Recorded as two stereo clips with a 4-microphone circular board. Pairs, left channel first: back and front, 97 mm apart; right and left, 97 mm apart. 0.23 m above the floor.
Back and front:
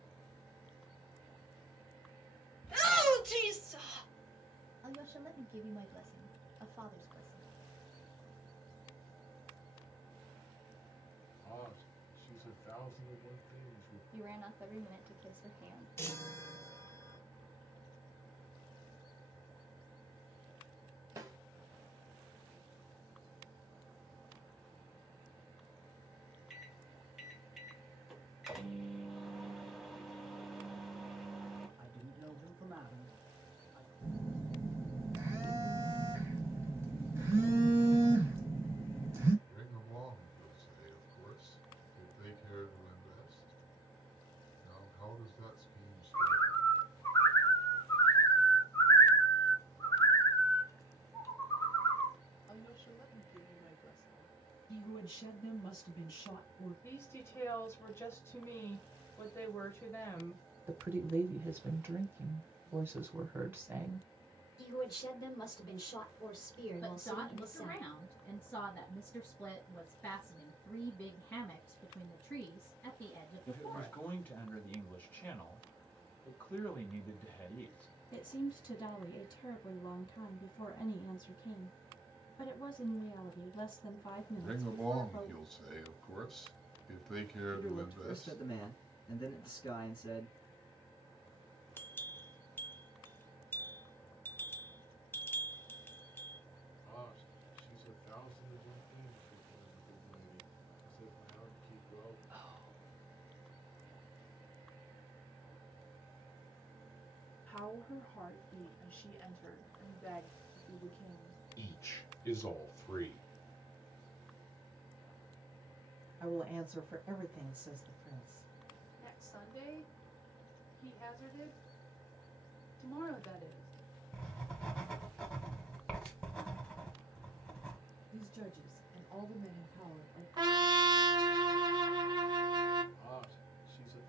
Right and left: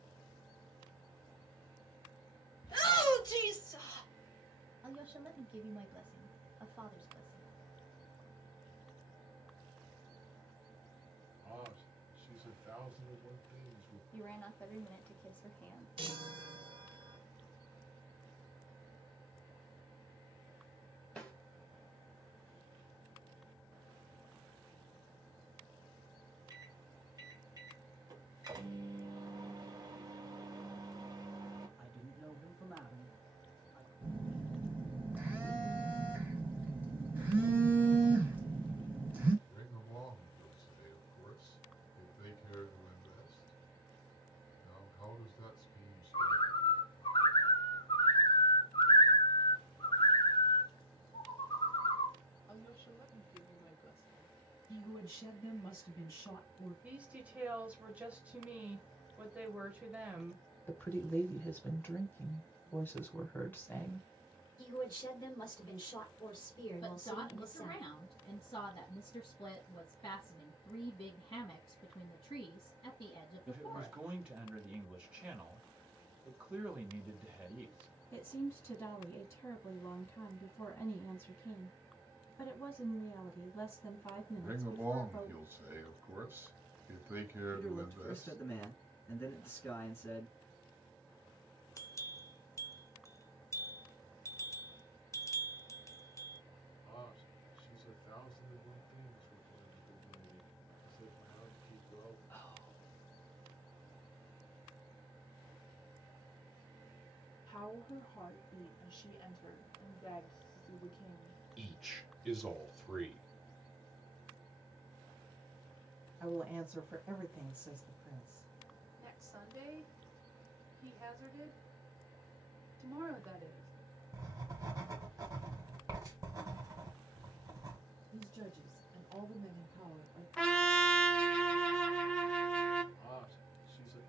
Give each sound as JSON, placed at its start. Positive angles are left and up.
{"t": 2.6, "sound": "a shout", "azimuth_deg": -105, "distance_m": 2.0}
{"t": 4.8, "sound": "a woman speaking", "azimuth_deg": 30, "distance_m": 1.0}
{"t": 11.4, "sound": "a man speaking", "azimuth_deg": 150, "distance_m": 1.4}
{"t": 14.1, "sound": "a woman speaking", "azimuth_deg": -40, "distance_m": 1.1}
{"t": 16.0, "sound": "a chime", "azimuth_deg": 115, "distance_m": 0.9}
{"t": 21.2, "sound": "a snare drum", "azimuth_deg": -20, "distance_m": 1.1}
{"t": 26.5, "sound": "a microwave", "azimuth_deg": 85, "distance_m": 0.9}
{"t": 31.8, "sound": "a man speaking", "azimuth_deg": 10, "distance_m": 0.9}
{"t": 34.0, "sound": "a phone buzzing", "azimuth_deg": 35, "distance_m": 1.4}
{"t": 39.5, "sound": "a man speaking", "azimuth_deg": -135, "distance_m": 3.0}
{"t": 46.1, "sound": "a bird", "azimuth_deg": -120, "distance_m": 0.7}
{"t": 52.5, "sound": "a woman speaking", "azimuth_deg": -145, "distance_m": 2.0}
{"t": 54.7, "sound": "a woman speaking", "azimuth_deg": -130, "distance_m": 4.0}
{"t": 56.8, "sound": "a woman speaking", "azimuth_deg": 150, "distance_m": 1.3}
{"t": 60.7, "sound": "a woman speaking", "azimuth_deg": -40, "distance_m": 1.2}
{"t": 64.6, "sound": "a woman speaking", "azimuth_deg": -135, "distance_m": 3.0}
{"t": 66.8, "sound": "a woman speaking", "azimuth_deg": -110, "distance_m": 3.0}
{"t": 73.5, "sound": "a man speaking", "azimuth_deg": 150, "distance_m": 1.0}
{"t": 78.1, "sound": "a woman speaking", "azimuth_deg": -145, "distance_m": 2.5}
{"t": 84.4, "sound": "a man speaking", "azimuth_deg": 95, "distance_m": 1.1}
{"t": 87.5, "sound": "a man speaking", "azimuth_deg": -150, "distance_m": 2.5}
{"t": 91.8, "sound": "a bell", "azimuth_deg": -125, "distance_m": 0.5}
{"t": 96.8, "sound": "a man speaking", "azimuth_deg": -120, "distance_m": 3.5}
{"t": 102.3, "sound": "whispering", "azimuth_deg": -45, "distance_m": 1.0}
{"t": 107.5, "sound": "a woman speaking", "azimuth_deg": -115, "distance_m": 3.0}
{"t": 111.6, "sound": "a man speaking", "azimuth_deg": 180, "distance_m": 1.4}
{"t": 116.2, "sound": "a woman speaking", "azimuth_deg": 45, "distance_m": 1.0}
{"t": 119.0, "sound": "a woman speaking", "azimuth_deg": 130, "distance_m": 1.2}
{"t": 124.1, "sound": "writing", "azimuth_deg": 105, "distance_m": 1.2}
{"t": 128.1, "sound": "a woman speaking", "azimuth_deg": 60, "distance_m": 1.3}
{"t": 130.4, "sound": "a trumpet", "azimuth_deg": -15, "distance_m": 0.7}
{"t": 132.9, "sound": "a man speaking", "azimuth_deg": -140, "distance_m": 1.9}